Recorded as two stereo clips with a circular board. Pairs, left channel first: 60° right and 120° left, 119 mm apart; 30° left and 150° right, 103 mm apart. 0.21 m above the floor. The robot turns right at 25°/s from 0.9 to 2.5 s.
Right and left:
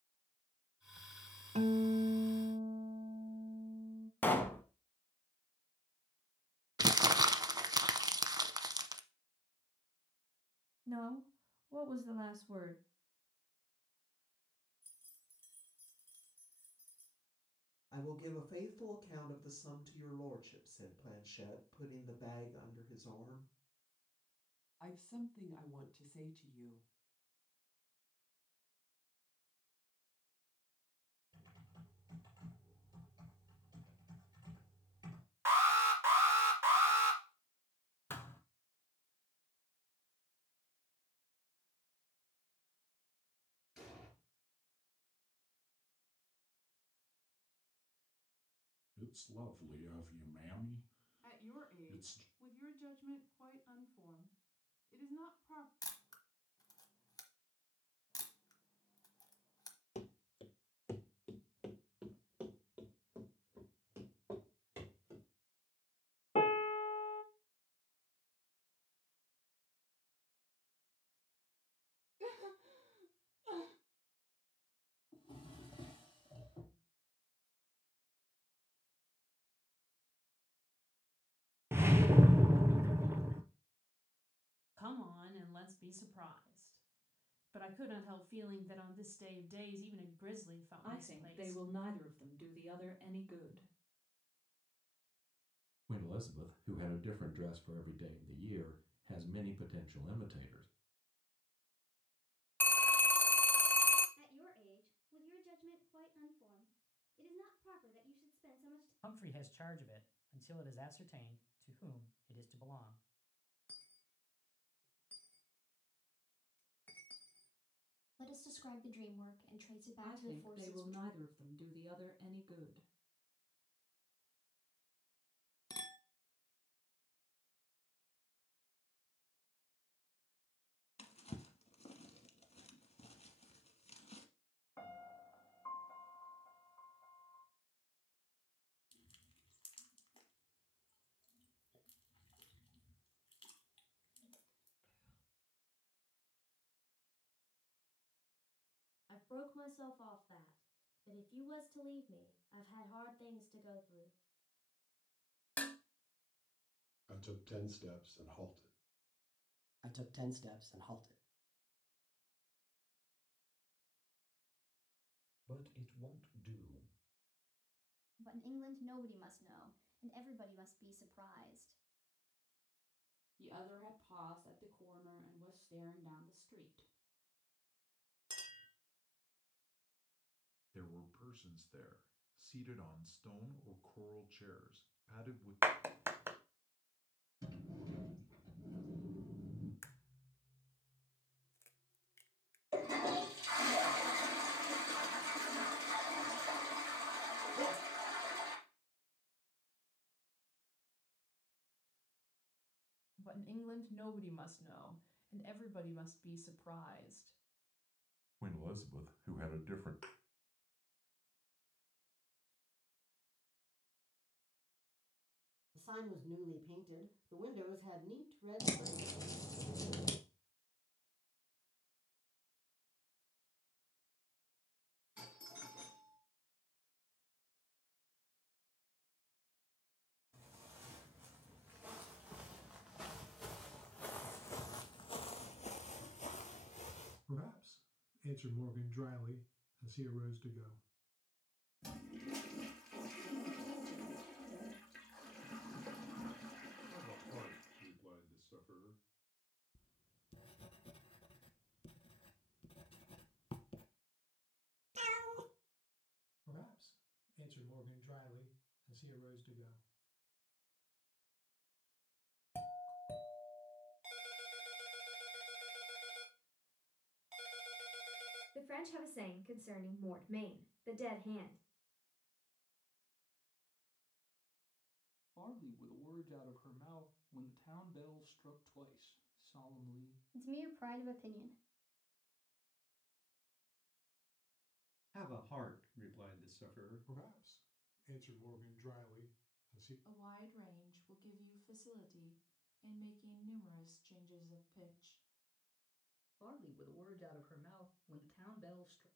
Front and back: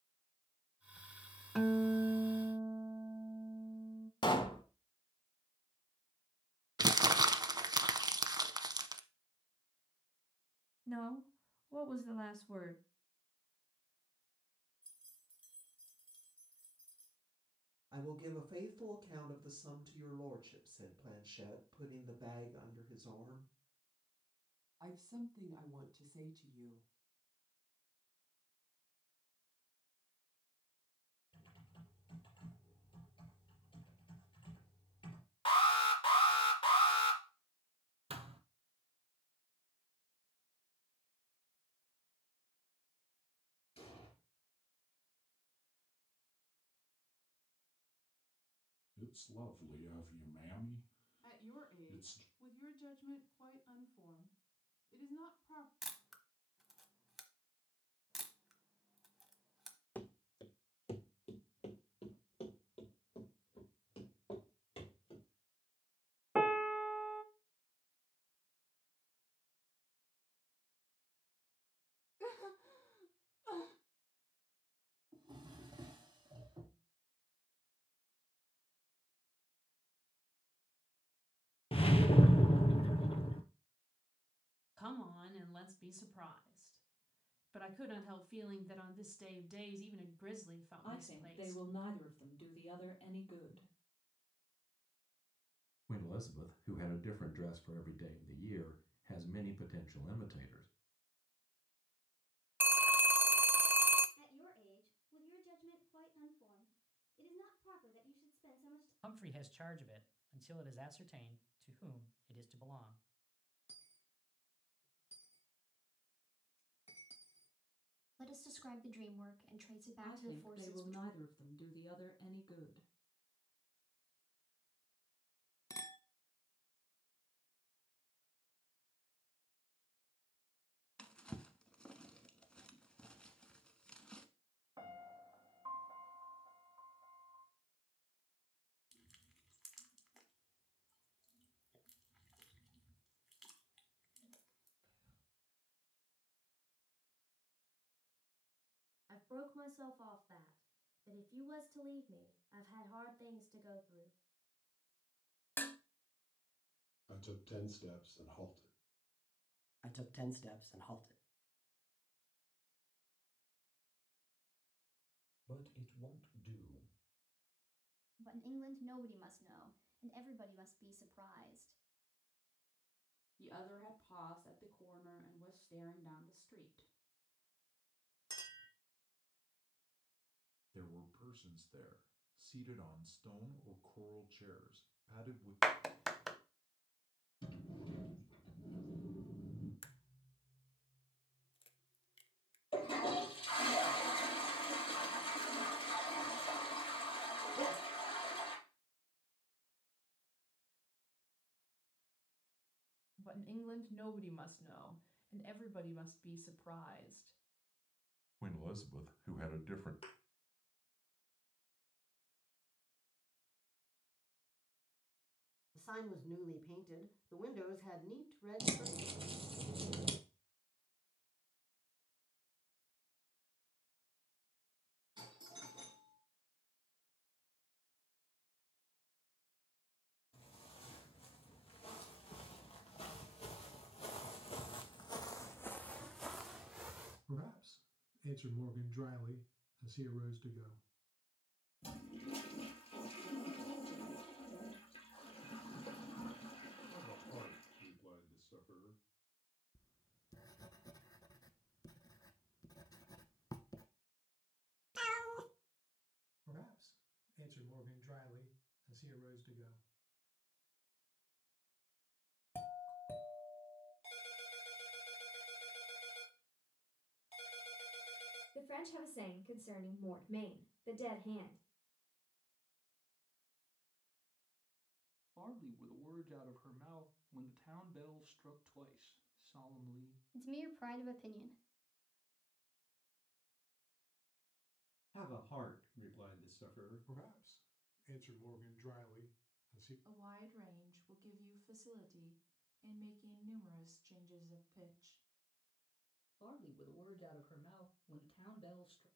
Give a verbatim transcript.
No? What was the last word? I will give a faithful account of the sum to your lordship, said Planchet, putting the bag under his arm. I've something I want to say to you. It's lovely of you, Mammy. At your age, it's... with your judgment quite unformed, it is not proper... Come on, and let's be surprised. But I could not help feeling that on this day of days, even a grizzly felt misplaced. I think they will neither of them do the other any good. Queen Elizabeth, who had a different dress for every day of the year, has many potential imitators. At your age, with your judgment quite unformed, it is not proper that you should spend so much time... Humphrey has charge of it until it is ascertained to whom it is to belong. Let us describe the dream work and trace it back I to the forces. I think they will neither of them do the other any good. I've broke myself off that, but if you was to leave me, I've had hard things to go through. I took ten steps and halted. I took ten steps and halted. But it won't do. But in England, nobody must know, and everybody must be surprised. The other had paused at the corner and was staring down the street. There were persons there, seated on stone or coral chairs, padded with... But in England, nobody must know, and everybody must be surprised. Queen Elizabeth, who had a different... The sign was newly painted. The windows had neat red curtains. Perhaps, answered Morgan dryly as he arose to go. Replied the sufferer. Perhaps, answered Morgan dryly as he arose to go. The French have a saying concerning mort main, the dead hand. Hardly were the words out of her mouth when the town bell struck twice, solemnly. It's mere pride of opinion. Have a heart, replied the sufferer. Perhaps, answered Morgan dryly, as he... A wide range will give you facility in making numerous changes of pitch. Hardly were the words out of her mouth when the town bell struck.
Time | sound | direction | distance
1.6 | a guitar | 125° left | 0.6 m
4.2 | a pop | 10° left | 1.0 m
6.8 | crumpling | 170° left | 0.5 m
10.9 | a woman speaking | 110° left | 1.1 m
14.8 | keys jangling | 10° left | 1.9 m
17.9 | a woman speaking | 110° right | 3 m
24.8 | a woman speaking | 140° right | 1.9 m
31.3 | typing on a keyboard | 65° left | 4.5 m
35.5 | an alarm | 55° left | 2.5 m
38.1 | a thud | 130° right | 0.7 m
43.8 | an explosion | 35° left | 4.5 m
49.0 | a man speaking | 30° left | 3.5 m
51.2 | a woman speaking | 15° left | 2 m
55.8 | a camera shutter | 65° right | 1.1 m
60.0 | running footsteps | 45° right | 0.7 m
66.3 | a piano | 70° right | 0.8 m
72.2 | a gasp | 100° left | 1.4 m
75.1 | a drawer | 105° right | 3 m
81.7 | a whoosh | 50° left | 0.7 m
84.8 | a woman speaking | 130° left | 1.4 m
90.8 | a woman speaking | 40° left | 4 m
95.9 | a man speaking | 80° left | 2.5 m
102.6 | a phone ringing | 110° right | 0.6 m
104.2 | a woman speaking | 40° left | 4.5 m
109.0 | a man speaking | 70° right | 1.0 m
113.7 | a dropped coin | 15° left | 1.3 m
118.2 | a woman speaking | 65° right | 1.9 m
120.0 | a woman speaking | 70° left | 3.5 m
125.7 | a clink | 20° right | 0.9 m
131.0 | a drawer | 50° right | 1.0 m
134.8 | a piano | 120° right | 2 m
138.9 | crushing | 65° right | 1.6 m
144.8 | whispering | 140° right | 2.5 m
149.1 | a woman speaking | 105° right | 2.5 m
155.6 | dishes clattering | 5° right | 0.7 m
157.1 | a man speaking | 35° left | 4 m
159.8 | a man speaking | 90° left | 1.3 m
165.5 | a man speaking | 35° left | 4.5 m
168.2 | a woman speaking | 170° left | 1.2 m
173.4 | a woman speaking | 80° left | 1.8 m
178.3 | a clink | 75° left | 2.0 m
180.7 | a man speaking | 160° right | 2 m
185.6 | a clap | 120° left | 0.8 m
187.4 | a sliding door | 60° left | 5 m
189.8 | a crack | 5° left | 0.6 m
192.7 | a toilet flushing | 60° left | 4 m
197.6 | a shout | 95° left | 2 m
203.2 | a woman speaking | 20° right | 1.1 m
208.4 | a man speaking | 105° left | 1.1 m
210.0 | a thud | 20° left | 2 m
215.8 | a man speaking | 110° left | 1.5 m
218.6 | a bird | 120° right | 1.0 m
225.2 | a doorbell | 165° right | 3 m
230.3 | footsteps | 50° left | 3.5 m
237.3 | a man speaking | 175° right | 2.5 m
241.8 | a toilet flushing | 25° left | 2.5 m
246.9 | a man speaking | 40° left | 4 m
249.8 | writing | 25° right | 0.7 m
254.9 | a cat meowing | 125° left | 0.6 m
256.5 | a man speaking | 100° right | 2.5 m
262.6 | a doorbell | 10° right | 1.4 m
264.0 | a ringtone | 35° left | 3.5 m
268.6 | a woman speaking | 40° left | 4 m
275.4 | a man speaking | 75° right | 1.5 m
280.3 | a woman speaking | 125° left | 1.2 m
285.1 | a man speaking | 25° left | 3.5 m
287.1 | a man speaking | 15° right | 1.8 m
290.1 | a woman speaking | 105° right | 2.5 m
296.4 | a man speaking | 20° left | 2.5 m